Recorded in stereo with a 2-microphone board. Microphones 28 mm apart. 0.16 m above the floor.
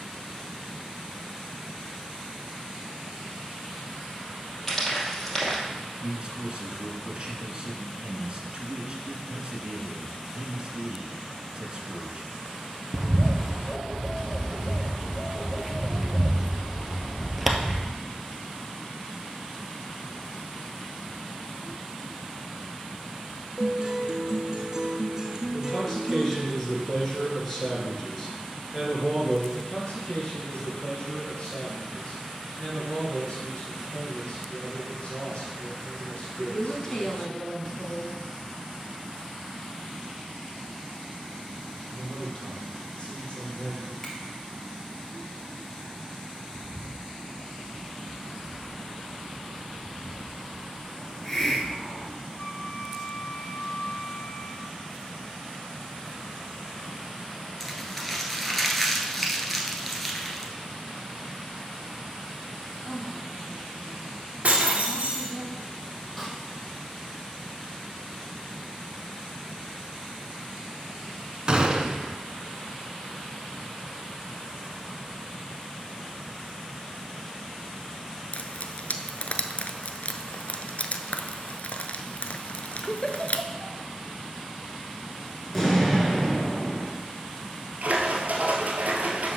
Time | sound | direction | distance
4.7 | frying | 10° left (ahead or behind) | 2.5 m
6.0 | a man speaking | 30° right (ahead or behind) | 1.6 m
12.9 | a bird | 5° right (ahead or behind) | 1.0 m
23.6 | a guitar | 20° right (ahead or behind) | 0.8 m
25.5 | a man speaking | 5° left (ahead or behind) | 2.5 m
29.5 | a man speaking | 35° left (ahead or behind) | 3 m
36.4 | a woman speaking | 25° left (ahead or behind) | 1.3 m
41.9 | a man speaking | 30° left (ahead or behind) | 3 m
44.0 | a finger snap | 15° left (ahead or behind) | 2.5 m
46.5 | a bird | 10° left (ahead or behind) | 0.5 m
51.0 | a hiss | 15° left (ahead or behind) | 1.1 m
52.4 | a flute | 35° left (ahead or behind) | 1.5 m
57.6 | crumpling | 5° left (ahead or behind) | 1.2 m
62.8 | a woman speaking | 5° right (ahead or behind) | 1.1 m
64.4 | breaking glass | 55° right (ahead or behind) | 1.4 m
66.2 | a snare drum | 15° left (ahead or behind) | 4 m
71.5 | a gunshot | 35° right (ahead or behind) | 0.7 m
78.3 | frying | 60° left (ahead or behind) | 0.5 m
82.9 | a giggle | 35° left (ahead or behind) | 0.7 m
85.5 | an explosion | 10° left (ahead or behind) | 1.8 m
87.8 | a splash | 70° right (ahead or behind) | 1.1 m